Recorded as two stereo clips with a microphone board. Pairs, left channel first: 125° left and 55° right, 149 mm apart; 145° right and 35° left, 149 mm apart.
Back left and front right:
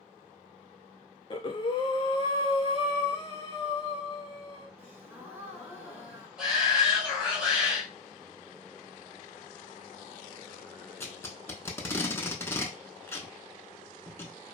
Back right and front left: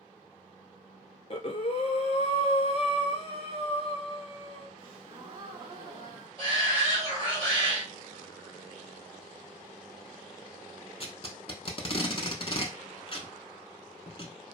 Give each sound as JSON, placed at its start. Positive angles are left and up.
{"t": 1.3, "sound": "breathing", "azimuth_deg": 175, "distance_m": 0.5}
{"t": 4.8, "sound": "a gasp", "azimuth_deg": 10, "distance_m": 1.0}
{"t": 6.4, "sound": "a shout", "azimuth_deg": -135, "distance_m": 1.2}
{"t": 11.0, "sound": "tape being pulled", "azimuth_deg": -170, "distance_m": 0.5}